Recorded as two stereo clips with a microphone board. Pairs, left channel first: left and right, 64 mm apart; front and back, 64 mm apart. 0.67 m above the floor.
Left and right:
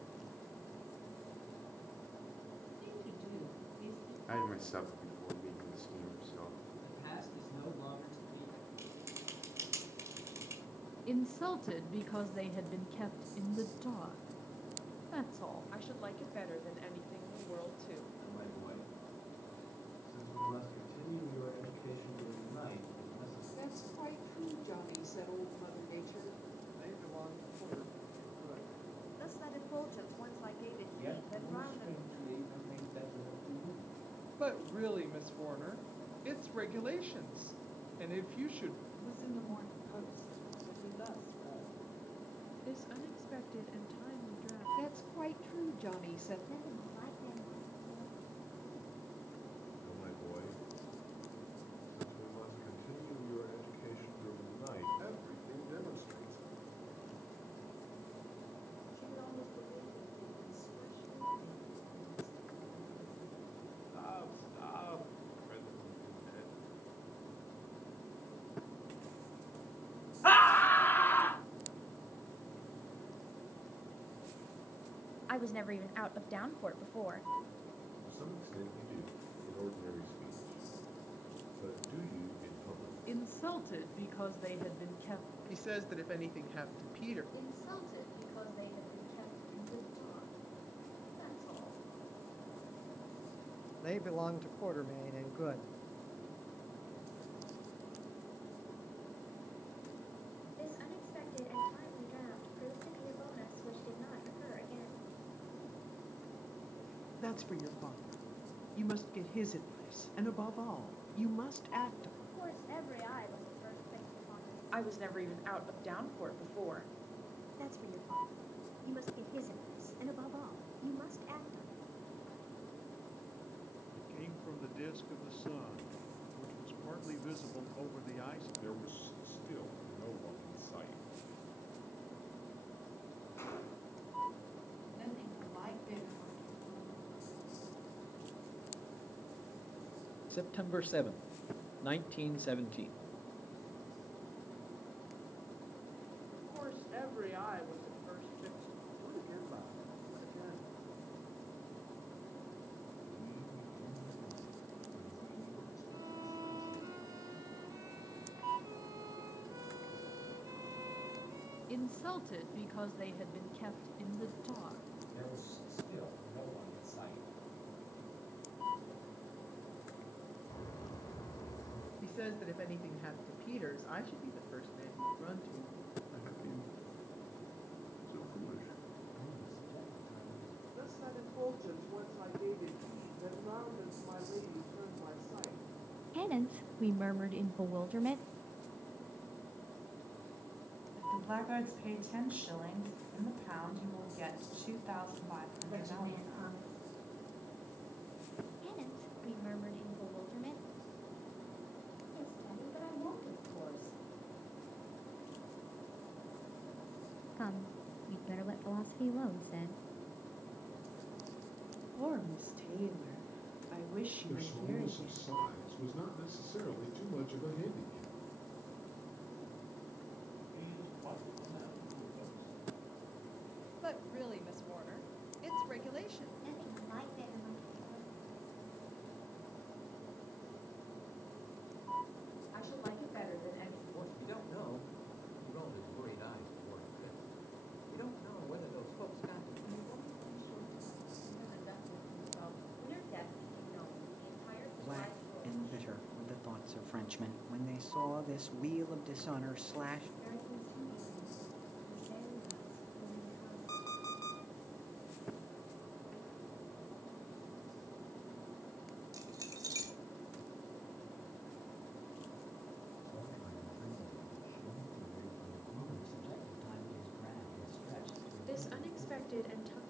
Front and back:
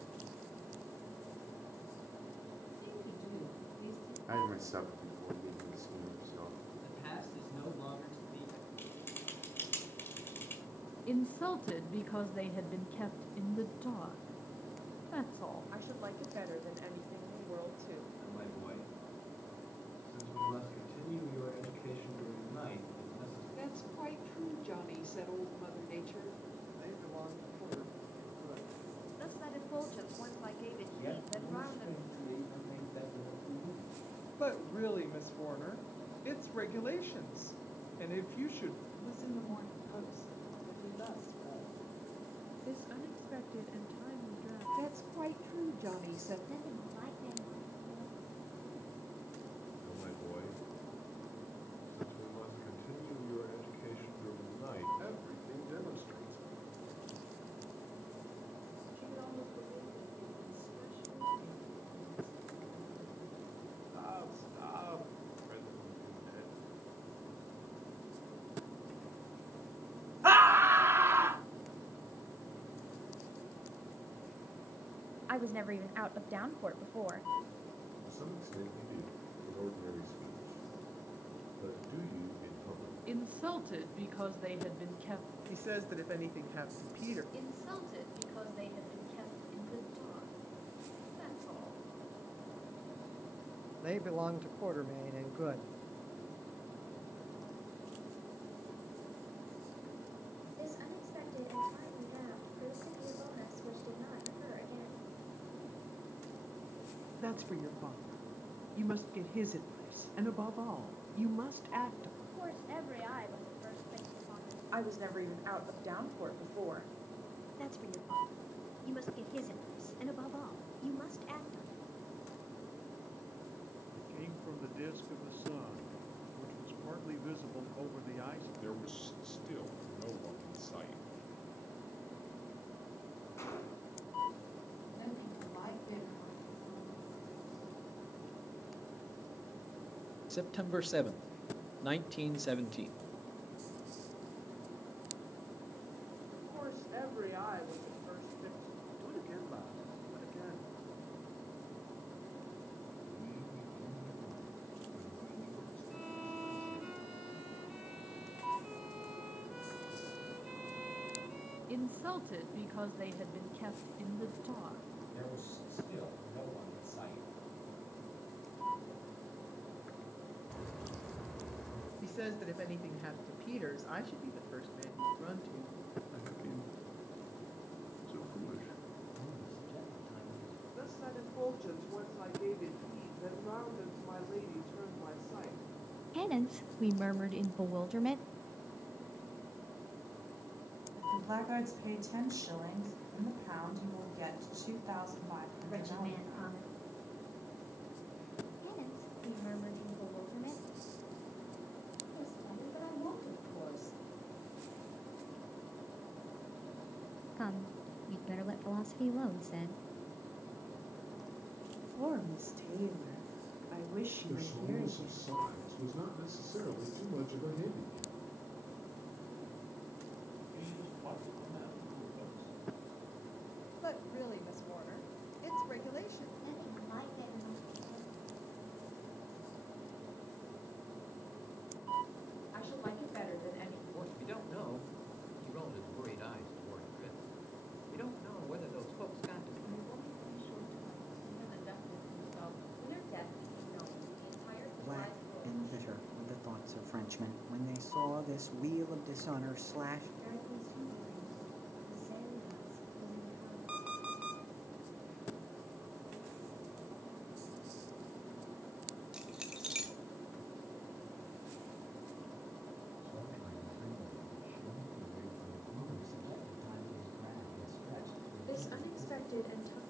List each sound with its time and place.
2.7 s a woman speaking: 15° right, 4.5 m
4.3 s a man speaking: 165° left, 1.4 m
6.8 s a man speaking: 70° left, 5.5 m
8.8 s typing on a keyboard: 50° right, 2.0 m
11.1 s a woman speaking: 20° left, 0.6 m
15.7 s a woman speaking: 160° left, 1.2 m
18.2 s a man speaking: 65° left, 5 m
23.6 s a woman speaking: 70° left, 2.0 m
26.8 s a man speaking: 145° right, 2 m
29.2 s a woman speaking: 55° left, 1.4 m
30.9 s a man speaking: 35° right, 4 m
34.4 s a woman speaking: 30° right, 1.1 m
38.9 s a woman speaking: 35° left, 2 m
42.6 s a woman speaking: 165° left, 0.8 m
44.8 s a woman speaking: 155° left, 0.8 m
46.5 s a woman speaking: 120° left, 1.3 m
49.8 s a man speaking: 50° left, 1.8 m
55.0 s a man speaking: 130° right, 2 m
59.0 s a woman speaking: 120° left, 3 m
63.9 s a man speaking: 140° left, 2.5 m
70.2 s a scream: 140° left, 1.0 m
75.3 s a woman speaking: 155° left, 0.6 m
78.1 s a man speaking: 145° right, 2.0 m
83.1 s a woman speaking: 125° left, 0.9 m
85.5 s a woman speaking: 170° right, 0.8 m
87.3 s a woman speaking: 95° left, 4 m
93.8 s a man speaking: 145° left, 0.5 m
100.6 s a woman speaking: 155° left, 3 m
107.2 s a woman speaking: 145° left, 0.8 m
112.2 s a woman speaking: 120° left, 1.6 m
114.7 s a woman speaking: straight behind, 1.4 m
117.6 s a woman speaking: 75° right, 1.2 m
123.9 s a man speaking: 150° left, 0.6 m
128.6 s a man speaking: 70° left, 1.4 m
133.4 s a gunshot: 40° left, 2.5 m
135.0 s a woman speaking: 10° right, 6 m
140.3 s a man speaking: 85° left, 0.6 m
146.3 s a woman speaking: 150° right, 1.8 m
149.0 s a man speaking: 95° right, 1.4 m
153.1 s a man speaking: 70° left, 5.5 m
155.9 s a violin: 100° right, 3.5 m
161.7 s a woman speaking: 145° left, 0.8 m
165.1 s a man speaking: 50° left, 5.5 m
170.5 s a bird: 85° left, 0.9 m
172.0 s a woman speaking: 90° left, 1.0 m
176.1 s a man speaking: 60° left, 1.2 m
179.2 s a man speaking: 75° left, 3 m
180.8 s a woman speaking: 85° right, 1.5 m
186.1 s a woman speaking: 110° right, 0.5 m
191.0 s a woman speaking: 160° right, 3.5 m
195.7 s a woman speaking: 90° right, 3.5 m
198.6 s a woman speaking: 10° left, 1.2 m
202.1 s a woman speaking: 30° left, 3.5 m
207.4 s a woman speaking: 65° left, 0.6 m
211.9 s a woman speaking: 145° right, 1.2 m
214.3 s a man speaking: 150° left, 1.8 m
220.5 s a man speaking: 135° right, 4 m
223.8 s a woman speaking: 10° right, 1.1 m
226.4 s a woman speaking: 5° left, 5 m
232.5 s a woman speaking: 55° left, 5 m
233.9 s a man speaking: 75° left, 2 m
239.6 s a woman speaking: 60° left, 3 m
242.8 s a woman speaking: 35° left, 3 m
244.8 s a man speaking: 160° right, 0.8 m
250.2 s a woman speaking: 150° left, 3 m
253.7 s an alarm clock: 110° left, 1.9 m
259.1 s keys jangling: 100° right, 1.6 m
263.0 s a man speaking: 120° left, 3.5 m
265.7 s a man speaking: 165° left, 5 m
268.5 s a woman speaking: 5° left, 2 m